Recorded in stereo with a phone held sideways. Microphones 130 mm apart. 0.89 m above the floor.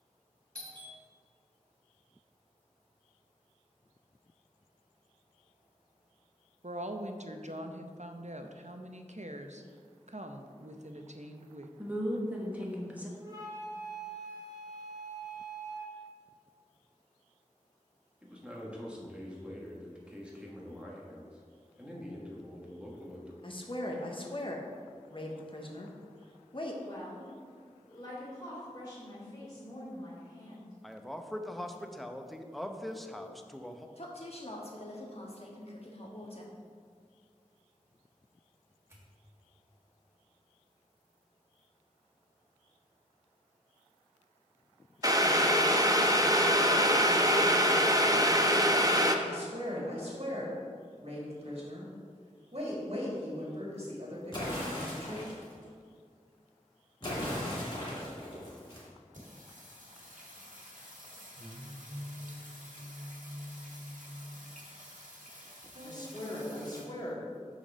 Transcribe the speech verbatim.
For all winter John had found out how many cares come with an attained wish. Moved and taken possession. It was not until some days later that the case came into my hands, and in the interval, the local... I swear it, I swear it, raved the prisoner. Wait. Well, like a cloth brushing my face more than like a hand. I have offered the hospitality of this house to a whole... Drop two shallots with a little parsley and cook in hot water. Wait, wait, he whimpered as the other picked up the tree. I swear, I swear.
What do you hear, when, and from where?
0.6 s a doorbell: 10° left (ahead or behind), 1.4 m
6.6 s a woman speaking: 60° right (ahead or behind), 0.6 m
11.8 s a woman speaking: 10° right (ahead or behind), 1.0 m
13.2 s a flute: 30° right (ahead or behind), 1.1 m
18.2 s a man speaking: 10° right (ahead or behind), 1.3 m
23.4 s a woman speaking: 40° left (ahead or behind), 0.9 m
26.8 s a woman speaking: 30° left (ahead or behind), 3 m
30.8 s a man speaking: centre (ahead or behind), 0.5 m
34.0 s a woman speaking: 50° left (ahead or behind), 1.2 m
38.9 s a pop: 20° right (ahead or behind), 1.4 m
45.0 s boiling: 25° right (ahead or behind), 0.5 m
49.2 s a woman speaking: 50° right (ahead or behind), 2.0 m
54.3 s an explosion: 35° left (ahead or behind), 2.5 m
59.1 s singing: 80° right, 1.5 m
65.8 s a woman speaking: 30° left (ahead or behind), 1.7 m